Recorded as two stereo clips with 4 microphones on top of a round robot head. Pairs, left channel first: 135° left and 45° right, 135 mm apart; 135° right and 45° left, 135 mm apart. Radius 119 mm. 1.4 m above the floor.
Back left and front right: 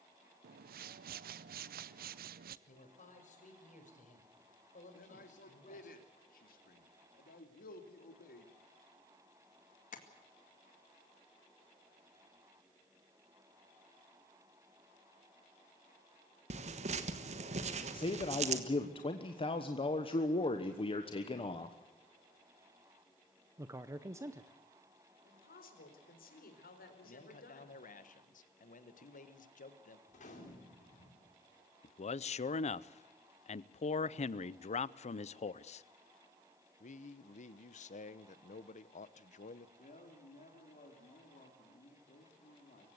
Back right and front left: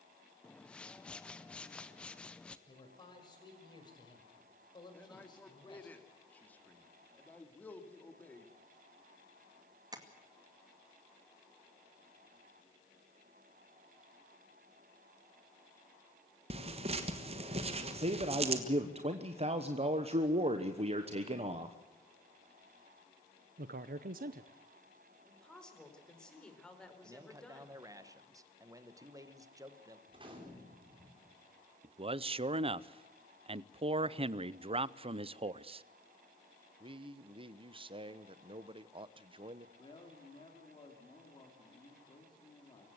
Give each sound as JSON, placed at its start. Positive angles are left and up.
{"t": 0.4, "sound": "a whoosh", "azimuth_deg": -50, "distance_m": 0.5}
{"t": 2.7, "sound": "a man speaking", "azimuth_deg": 165, "distance_m": 6.0}
{"t": 4.9, "sound": "a man speaking", "azimuth_deg": 145, "distance_m": 2.5}
{"t": 9.9, "sound": "tapping", "azimuth_deg": 105, "distance_m": 2.0}
{"t": 16.5, "sound": "tearing paper", "azimuth_deg": -5, "distance_m": 1.4}
{"t": 17.9, "sound": "a man speaking", "azimuth_deg": 85, "distance_m": 1.3}
{"t": 23.6, "sound": "a man speaking", "azimuth_deg": 25, "distance_m": 0.7}
{"t": 25.2, "sound": "a woman speaking", "azimuth_deg": 140, "distance_m": 4.5}
{"t": 27.0, "sound": "a man speaking", "azimuth_deg": 110, "distance_m": 1.6}
{"t": 30.1, "sound": "a gunshot", "azimuth_deg": 100, "distance_m": 3.5}
{"t": 31.8, "sound": "a man speaking", "azimuth_deg": 95, "distance_m": 0.6}
{"t": 36.8, "sound": "a man speaking", "azimuth_deg": 100, "distance_m": 0.8}
{"t": 39.8, "sound": "a man speaking", "azimuth_deg": 165, "distance_m": 3.0}